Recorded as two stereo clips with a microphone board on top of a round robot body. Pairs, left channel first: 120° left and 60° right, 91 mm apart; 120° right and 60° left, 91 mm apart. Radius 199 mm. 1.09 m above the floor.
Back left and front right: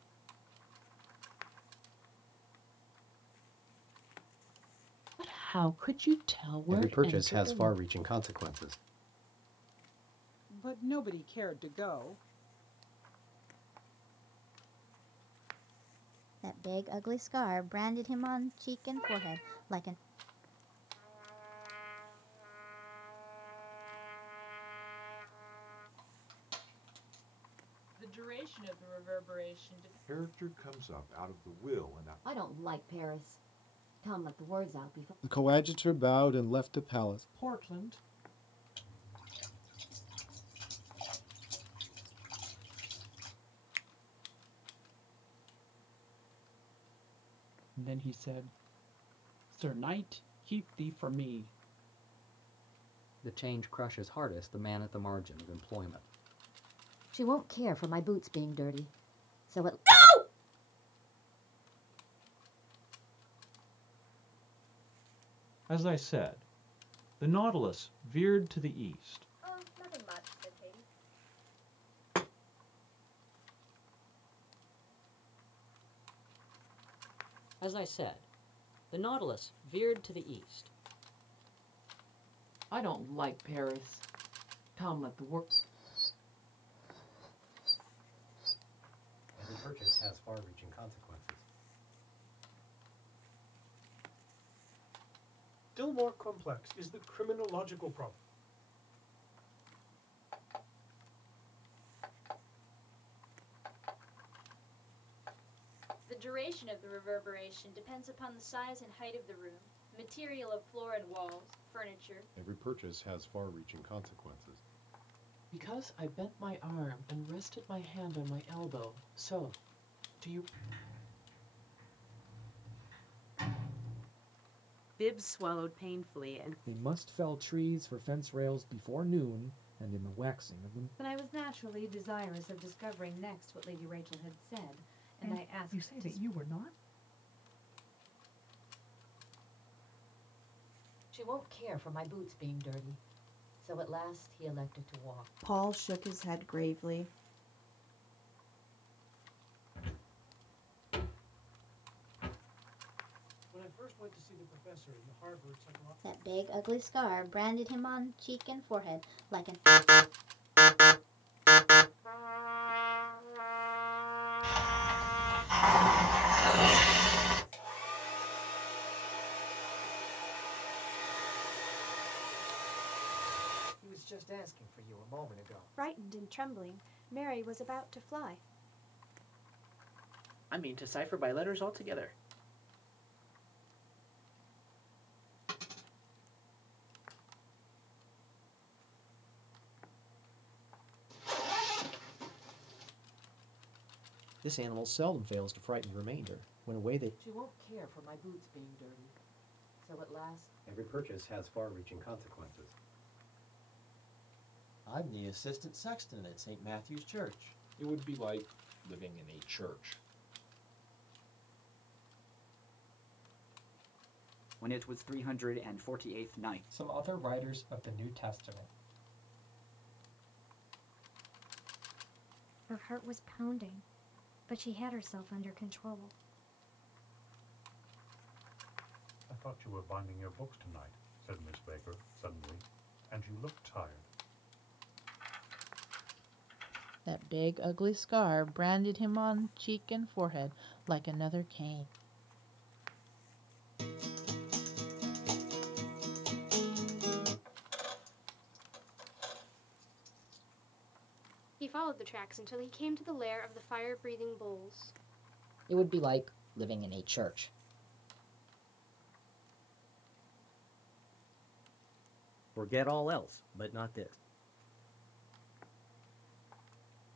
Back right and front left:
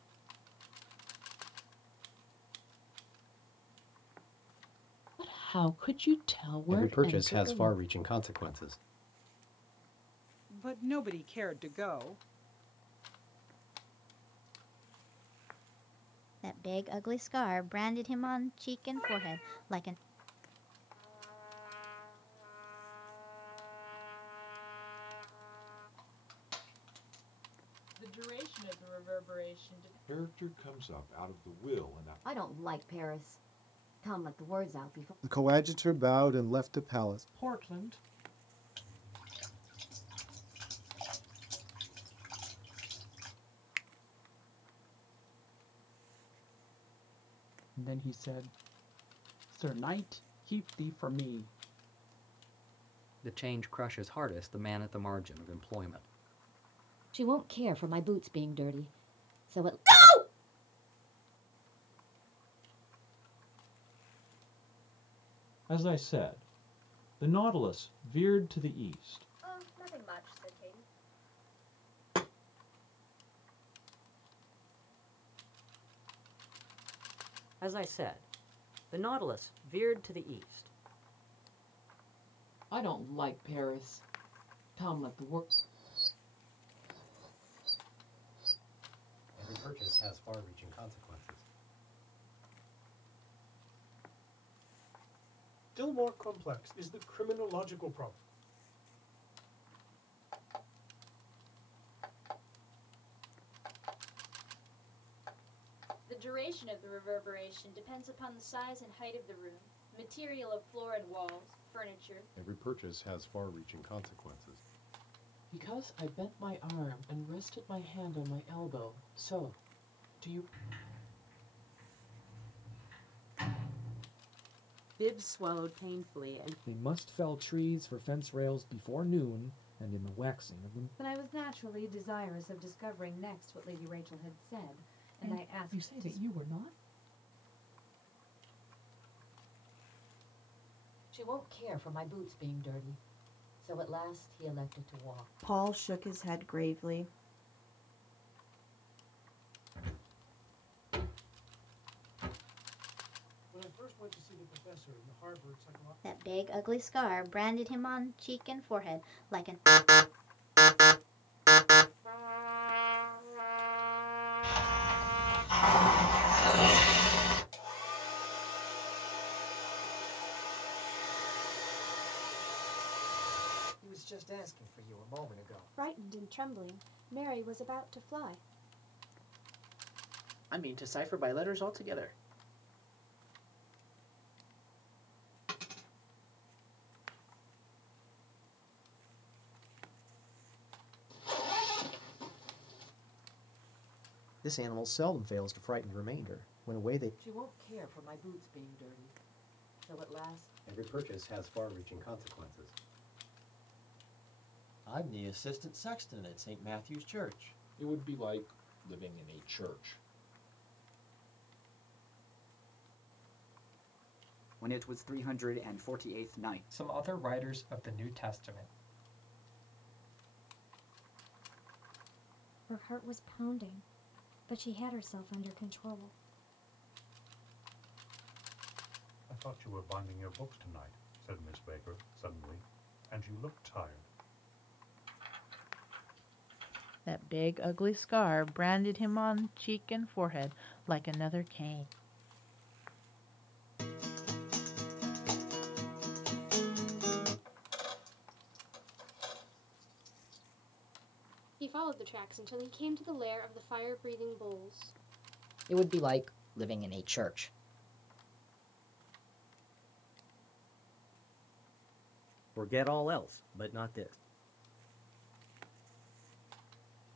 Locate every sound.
5.2 s a woman speaking: 150° right, 0.7 m; by 7.7 s 60° right, 1.3 m
6.7 s a man speaking: 100° right, 0.8 m
10.5 s a woman speaking: 145° left, 0.8 m
16.4 s a woman speaking: 35° right, 0.5 m
18.9 s a cat meowing: 50° right, 1.4 m
20.9 s a trumpet: 150° right, 3 m
26.0 s crushing: 35° right, 0.7 m
28.0 s a woman speaking: 145° right, 2.5 m
30.1 s a man speaking: 120° right, 1.1 m
32.2 s a woman speaking: 35° right, 0.9 m
35.2 s a man speaking: 105° left, 0.5 m
37.4 s a man speaking: 165° left, 1.6 m
38.8 s a splash: 155° left, 1.2 m
43.8 s a finger snap: 20° right, 0.5 m
47.8 s a woman speaking: 70° right, 0.5 m
53.2 s a man speaking: 145° left, 0.8 m
57.1 s a woman speaking: 65° left, 0.5 m
59.9 s a shout: 5° left, 1.2 m
65.7 s a man speaking: 150° right, 0.6 m
69.4 s a woman speaking: 175° right, 3 m
72.2 s chopping: 50° left, 0.7 m
77.6 s a man speaking: 125° left, 0.7 m
82.7 s a woman speaking: 135° right, 1.0 m
85.5 s dishes clattering: 30° left, 0.6 m
89.4 s a man speaking: 175° right, 3 m
95.8 s a man speaking: 160° right, 3 m
100.3 s an alarm clock: 175° right, 0.8 m
106.1 s a woman speaking: 155° right, 2.5 m
112.4 s a man speaking: 85° right, 0.6 m
115.5 s a woman speaking: 145° right, 2 m
120.5 s a sliding door: 15° right, 2 m
125.0 s a woman speaking: 25° left, 1.2 m
126.7 s a man speaking: 95° right, 0.6 m
131.0 s a woman speaking: 160° right, 1.7 m
135.2 s a woman speaking: 50° left, 1.2 m
141.1 s a woman speaking: 155° right, 3 m
145.4 s a woman speaking: 175° left, 0.8 m
149.8 s a cupboard door: 100° left, 0.7 m
153.5 s a man speaking: 155° right, 3 m
156.0 s a woman speaking: 25° right, 1.6 m
159.7 s an alarm: 5° left, 1.6 m
162.1 s a trumpet: 60° left, 1.0 m
164.4 s a hiss: 145° right, 2.5 m
167.5 s a hair dryer: 165° right, 1.3 m
173.8 s a man speaking: 175° right, 2.5 m
175.8 s a woman speaking: 25° left, 1.3 m
180.5 s a man speaking: 10° left, 1.5 m
185.5 s a dropped coin: 10° right, 0.7 m
191.1 s a zipper: 145° right, 2.0 m
194.4 s a man speaking: 75° right, 0.7 m
197.2 s a woman speaking: straight behind, 2 m
200.7 s a man speaking: 170° right, 2.5 m
204.9 s a man speaking: 175° left, 2 m
207.8 s a man speaking: 140° right, 2 m
214.6 s a man speaking: 175° right, 1.1 m
216.7 s a man speaking: 35° right, 1.7 m
222.7 s a woman speaking: 140° right, 1.1 m
229.3 s a man speaking: 170° right, 3 m
235.1 s keys jangling: 35° left, 1.8 m
237.1 s a woman speaking: 50° right, 0.5 m
243.8 s a guitar: 45° right, 0.7 m
247.4 s a dropped coin: 160° right, 2.5 m
251.6 s a woman speaking: 40° left, 1.0 m
255.7 s a man speaking: 25° right, 0.5 m
262.6 s a man speaking: straight behind, 0.7 m